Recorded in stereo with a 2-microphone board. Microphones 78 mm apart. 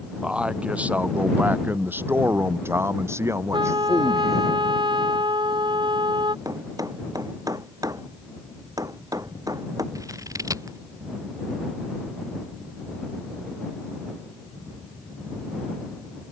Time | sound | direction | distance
0.2 | a man speaking | 15° right (ahead or behind) | ?
3.5 | a trumpet | 85° right | ?
6.5 | a thud | 50° right (ahead or behind) | ?
9.9 | scissors | 45° right (ahead or behind) | ?